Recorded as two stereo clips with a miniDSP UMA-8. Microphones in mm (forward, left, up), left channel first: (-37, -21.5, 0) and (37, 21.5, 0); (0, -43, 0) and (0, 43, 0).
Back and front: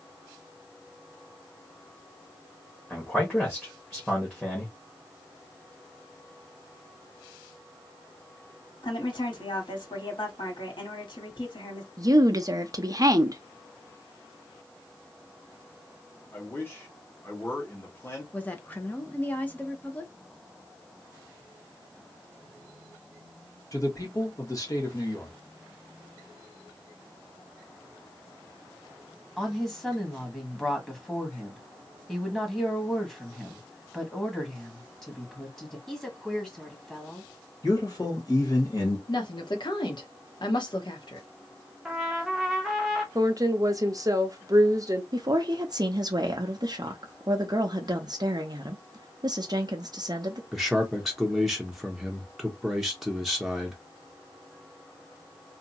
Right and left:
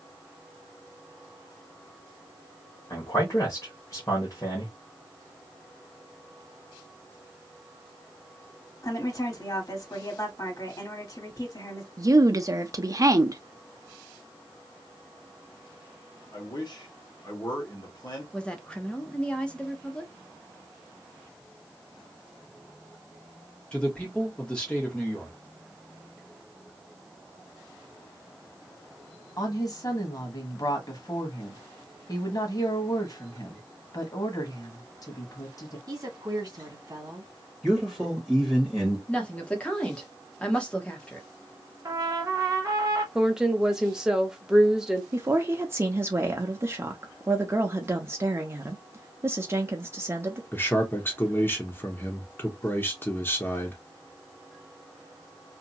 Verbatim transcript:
"I'm quite dressed," responded Fanny. Clement returned to the office where he had left Margaret in order to repeat to her, "You deserve to be hanged." "I wish I were in the plan." Was that criminal in the eyes of the Republic? To the people of the state of New York. On his son-in-law being brought before him, he would not hear a word from him, but ordered him to be put to death. He's a queer sort of fellow. Beautiful even in... Nothing of the kind. I must look after it. Thornton was himself bruised and... Before he had seen his way out of the shock, or the girl had done staring at him, Missus Jenkins descended the... A sharp exclamation from him took Bryce to his side.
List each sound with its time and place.
2.9 s a man speaking: 75° right, 1.2 m
8.8 s a woman speaking: 135° right, 1.6 m
12.0 s a woman speaking: 60° left, 0.6 m
16.3 s a man speaking: 90° right, 1.2 m
18.3 s a woman speaking: 145° right, 0.7 m
23.7 s a man speaking: 165° right, 1.3 m
29.4 s a woman speaking: 65° right, 1.2 m
35.9 s a woman speaking: 130° left, 1.6 m
37.6 s a man speaking: straight behind, 1.4 m
39.1 s a woman speaking: 165° right, 1.0 m
41.9 s a trumpet: 115° left, 0.8 m
43.1 s a woman speaking: 10° left, 0.7 m
45.1 s a woman speaking: 40° left, 0.6 m
50.5 s a man speaking: 55° right, 0.7 m